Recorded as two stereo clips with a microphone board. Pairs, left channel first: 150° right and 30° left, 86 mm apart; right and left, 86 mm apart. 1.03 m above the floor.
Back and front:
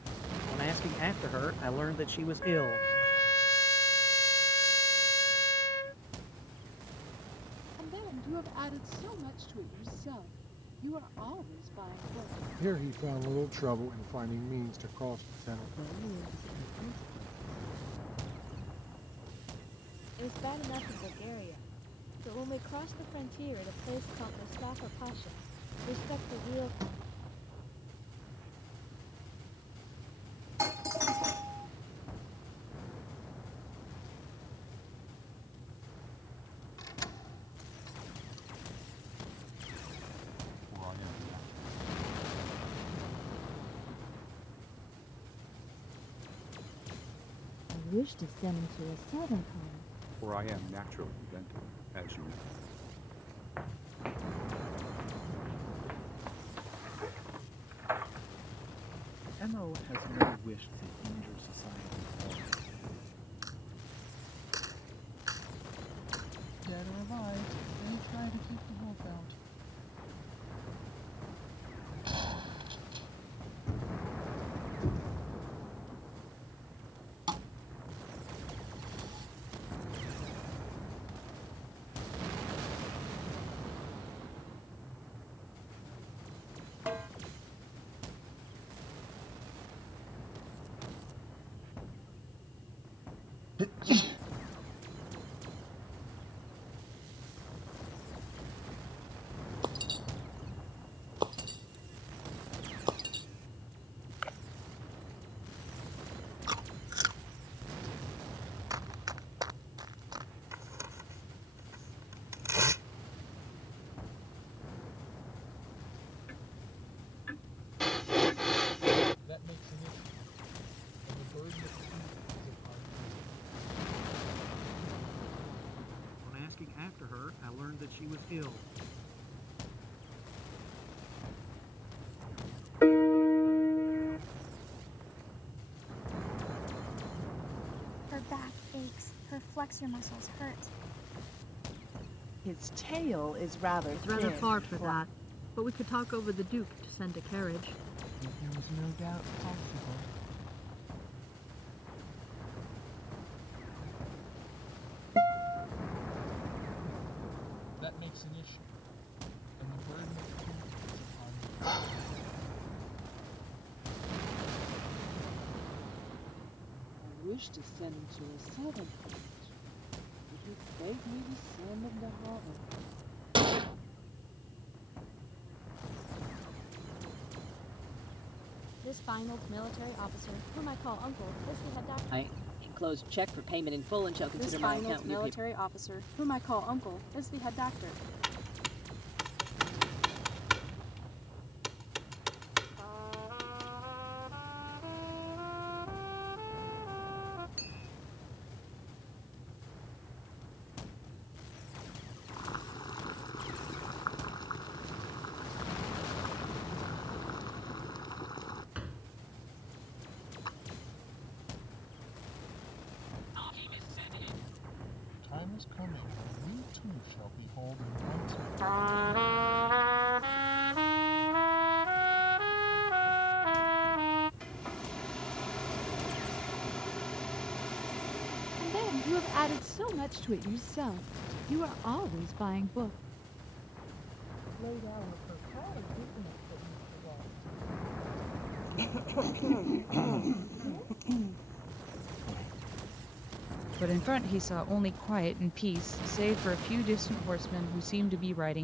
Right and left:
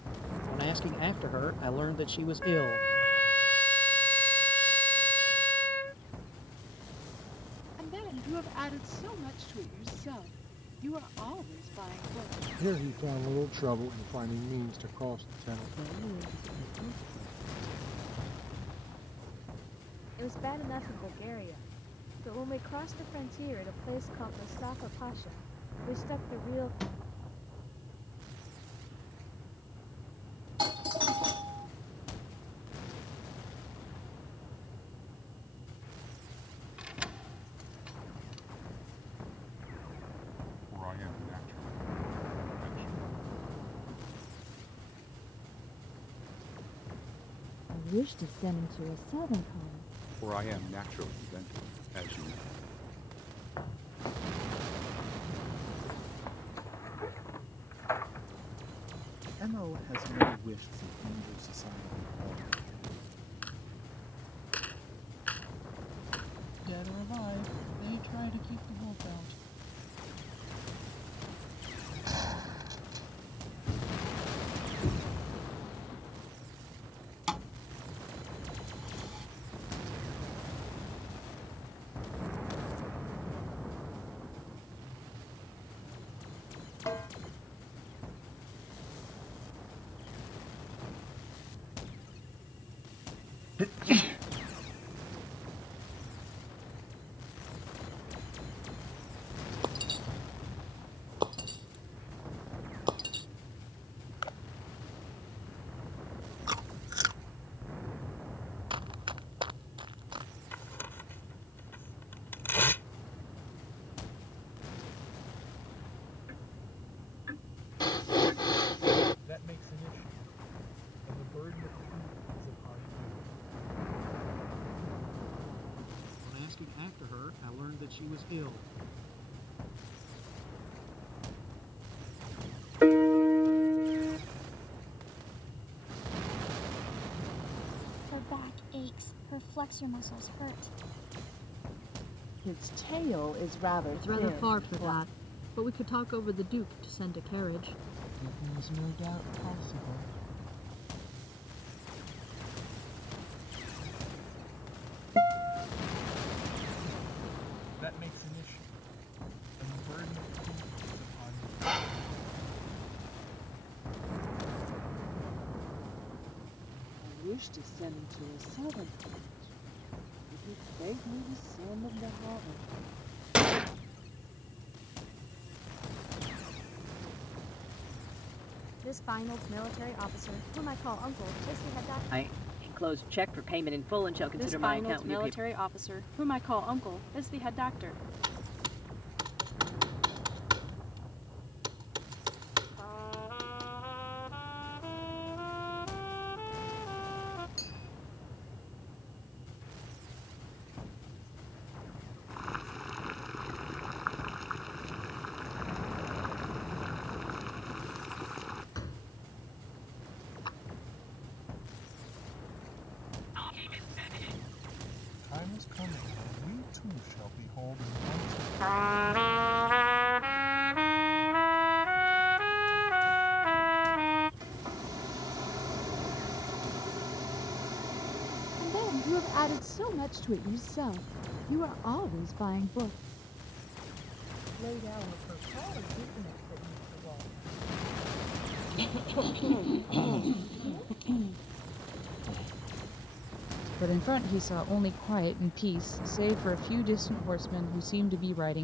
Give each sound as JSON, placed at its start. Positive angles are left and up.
{"t": 0.5, "sound": "a man speaking", "azimuth_deg": -85}
{"t": 2.4, "sound": "a trumpet", "azimuth_deg": -150}
{"t": 7.8, "sound": "a woman speaking", "azimuth_deg": 5}
{"t": 12.6, "sound": "a man speaking", "azimuth_deg": 75}
{"t": 15.8, "sound": "a man speaking", "azimuth_deg": -115}
{"t": 20.2, "sound": "a woman speaking", "azimuth_deg": -140}
{"t": 26.8, "sound": "a microwave", "azimuth_deg": -5}
{"t": 30.6, "sound": "a doorbell", "azimuth_deg": 85}
{"t": 36.8, "sound": "keys jangling", "azimuth_deg": 165}
{"t": 40.7, "sound": "a man speaking", "azimuth_deg": 20}
{"t": 47.7, "sound": "a woman speaking", "azimuth_deg": -115}
{"t": 50.2, "sound": "a man speaking", "azimuth_deg": -25}
{"t": 53.6, "sound": "footsteps", "azimuth_deg": -55}
{"t": 59.4, "sound": "a man speaking", "azimuth_deg": 140}
{"t": 62.5, "sound": "a dropped coin", "azimuth_deg": -20}
{"t": 66.7, "sound": "a woman speaking", "azimuth_deg": -110}
{"t": 72.0, "sound": "a gunshot", "azimuth_deg": 45}
{"t": 73.7, "sound": "a thud", "azimuth_deg": -110}
{"t": 77.3, "sound": "a thud", "azimuth_deg": 5}
{"t": 86.9, "sound": "a snare drum", "azimuth_deg": -35}
{"t": 93.6, "sound": "a sneeze", "azimuth_deg": 20}
{"t": 99.6, "sound": "breaking glass", "azimuth_deg": 60}
{"t": 104.2, "sound": "a splash", "azimuth_deg": -75}
{"t": 106.5, "sound": "chewing", "azimuth_deg": 60}
{"t": 108.7, "sound": "running footsteps", "azimuth_deg": 75}
{"t": 110.5, "sound": "tearing paper", "azimuth_deg": -25}
{"t": 116.3, "sound": "ticking", "azimuth_deg": 140}
{"t": 117.8, "sound": "breathing", "azimuth_deg": -65}
{"t": 119.2, "sound": "a man speaking", "azimuth_deg": -150}
{"t": 126.2, "sound": "a man speaking", "azimuth_deg": 95}
{"t": 132.8, "sound": "a piano", "azimuth_deg": 155}
{"t": 138.1, "sound": "a woman speaking", "azimuth_deg": -90}
{"t": 142.4, "sound": "a woman speaking", "azimuth_deg": -65}
{"t": 143.9, "sound": "a woman speaking", "azimuth_deg": -75}
{"t": 148.2, "sound": "a woman speaking", "azimuth_deg": -80}
{"t": 155.2, "sound": "a guitar", "azimuth_deg": 60}
{"t": 157.8, "sound": "a man speaking", "azimuth_deg": -155}
{"t": 161.6, "sound": "breathing", "azimuth_deg": 175}
{"t": 167.0, "sound": "a woman speaking", "azimuth_deg": 50}
{"t": 173.3, "sound": "a gunshot", "azimuth_deg": 15}
{"t": 178.8, "sound": "a woman speaking", "azimuth_deg": -140}
{"t": 182.1, "sound": "a man speaking", "azimuth_deg": 25}
{"t": 184.4, "sound": "a woman speaking", "azimuth_deg": 165}
{"t": 188.2, "sound": "typing on a keyboard", "azimuth_deg": 115}
{"t": 192.8, "sound": "a trumpet", "azimuth_deg": -25}
{"t": 197.6, "sound": "a clink", "azimuth_deg": -40}
{"t": 202.3, "sound": "boiling", "azimuth_deg": 180}
{"t": 208.8, "sound": "a door slam", "azimuth_deg": -45}
{"t": 210.4, "sound": "a clap", "azimuth_deg": -120}
{"t": 213.3, "sound": "whispering", "azimuth_deg": 20}
{"t": 215.1, "sound": "a man speaking", "azimuth_deg": -140}
{"t": 218.6, "sound": "a trumpet", "azimuth_deg": 20}
{"t": 224.4, "sound": "a hair dryer", "azimuth_deg": 130}
{"t": 228.6, "sound": "a woman speaking", "azimuth_deg": -50}
{"t": 234.6, "sound": "a woman speaking", "azimuth_deg": -145}
{"t": 238.6, "sound": "throat clearing", "azimuth_deg": -90}
{"t": 243.8, "sound": "a woman speaking", "azimuth_deg": -70}